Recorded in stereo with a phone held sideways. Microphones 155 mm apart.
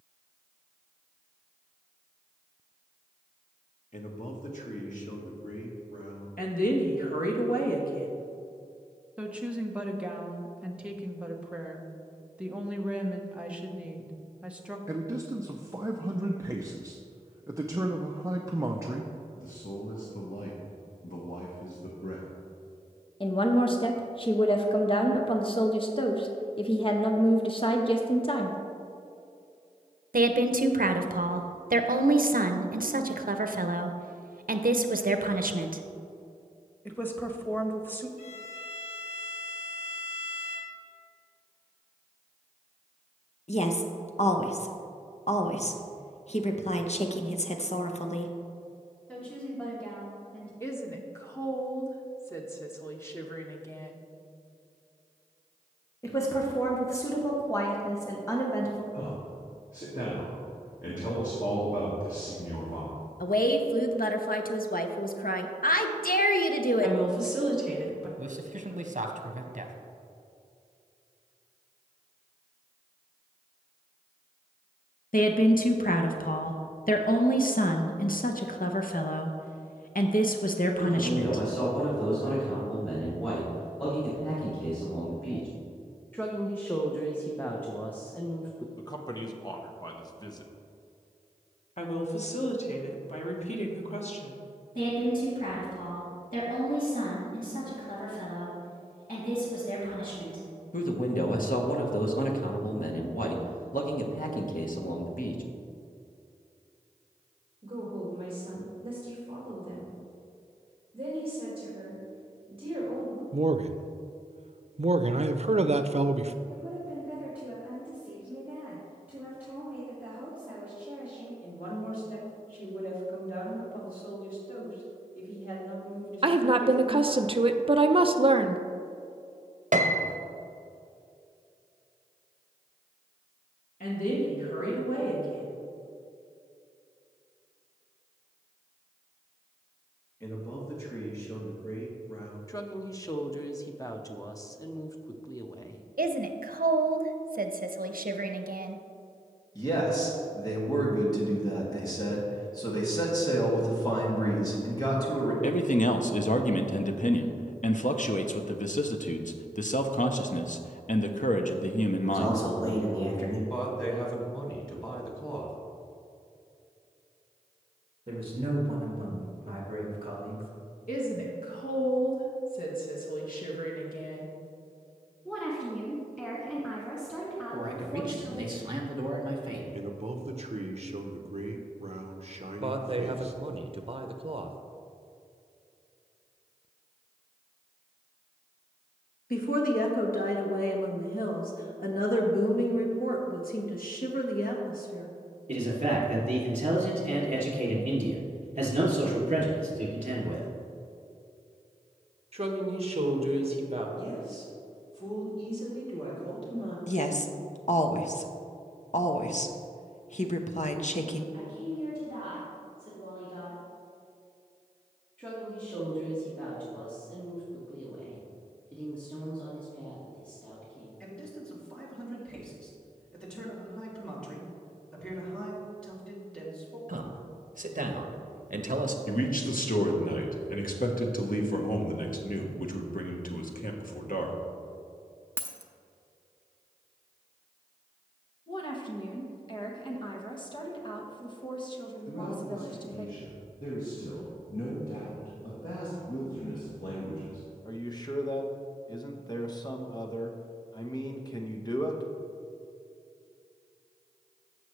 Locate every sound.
3.9 s a man speaking: 60° left (ahead or behind), 1.1 m
6.4 s a woman speaking: 85° left, 1.4 m
9.2 s a woman speaking: 10° right (ahead or behind), 1.0 m
14.9 s a man speaking: 20° right (ahead or behind), 0.6 m
19.4 s a man speaking: 65° left (ahead or behind), 1.0 m
23.2 s a woman speaking: 35° left (ahead or behind), 0.7 m
30.1 s a woman speaking: 80° right, 0.7 m
36.9 s a woman speaking: 15° left (ahead or behind), 1.0 m
38.2 s a violin: 45° left (ahead or behind), 1.3 m
43.5 s a woman speaking: 50° left (ahead or behind), 0.8 m
49.1 s a woman speaking: 10° left (ahead or behind), 2.5 m
50.6 s a woman speaking: 20° left (ahead or behind), 0.8 m
56.0 s a woman speaking: 20° left (ahead or behind), 1.1 m
58.9 s a man speaking: 65° left (ahead or behind), 1.7 m
63.2 s a woman speaking: 85° left, 0.7 m
66.8 s a woman speaking: 5° right (ahead or behind), 2.5 m
68.2 s a man speaking: 60° right (ahead or behind), 0.9 m
75.1 s a woman speaking: 75° left (ahead or behind), 0.7 m
80.8 s a man speaking: 40° left (ahead or behind), 2.5 m
86.1 s a woman speaking: 10° left (ahead or behind), 0.8 m
88.8 s a man speaking: 25° left (ahead or behind), 0.9 m
91.8 s a woman speaking: 50° left (ahead or behind), 1.2 m
94.8 s a woman speaking: 75° left (ahead or behind), 3 m
100.7 s a man speaking: 70° left (ahead or behind), 1.2 m
107.6 s a woman speaking: 40° right (ahead or behind), 1.9 m
113.3 s a man speaking: 50° right (ahead or behind), 0.5 m
116.5 s a woman speaking: 10° right (ahead or behind), 2 m
121.4 s a woman speaking: 70° left (ahead or behind), 3.5 m
126.2 s a woman speaking: 40° right (ahead or behind), 0.5 m
129.7 s a piano: 60° right (ahead or behind), 0.7 m
133.8 s a woman speaking: 75° left (ahead or behind), 2 m
140.2 s a man speaking: 25° left (ahead or behind), 2.5 m
142.5 s a woman speaking: 25° left (ahead or behind), 0.7 m
146.0 s a woman speaking: 80° right, 0.7 m
149.6 s a man speaking: 25° left (ahead or behind), 2 m
155.4 s a man speaking: 60° left (ahead or behind), 0.7 m
162.0 s a man speaking: 25° left (ahead or behind), 2 m
163.5 s a man speaking: 25° left (ahead or behind), 2 m
168.1 s a man speaking: 40° right (ahead or behind), 1.7 m
170.9 s a woman speaking: 75° left (ahead or behind), 1.5 m
175.2 s a woman speaking: 10° left (ahead or behind), 1.4 m
177.5 s a man speaking: 30° right (ahead or behind), 1.8 m
179.7 s a man speaking: 50° right (ahead or behind), 0.9 m
182.6 s a man speaking: 40° right (ahead or behind), 0.5 m
189.3 s a woman speaking: 80° left, 1.5 m
195.5 s a man speaking: 55° right (ahead or behind), 3 m
202.3 s a woman speaking: 45° right (ahead or behind), 1.3 m
204.0 s a woman speaking: 40° left (ahead or behind), 3.5 m
206.9 s a woman speaking: 55° left (ahead or behind), 0.7 m
211.3 s a woman speaking: 70° left (ahead or behind), 3 m
215.2 s a woman speaking: 10° left (ahead or behind), 1.9 m
221.0 s a man speaking: 5° left (ahead or behind), 2.5 m
226.9 s a man speaking: 65° right (ahead or behind), 1.0 m
229.1 s a man speaking: 70° left (ahead or behind), 1.2 m
235.4 s a dropped coin: 15° left (ahead or behind), 0.7 m
238.5 s a woman speaking: 35° left (ahead or behind), 1.2 m
242.1 s a man speaking: 75° left (ahead or behind), 1.9 m
247.7 s a man speaking: 25° left (ahead or behind), 0.9 m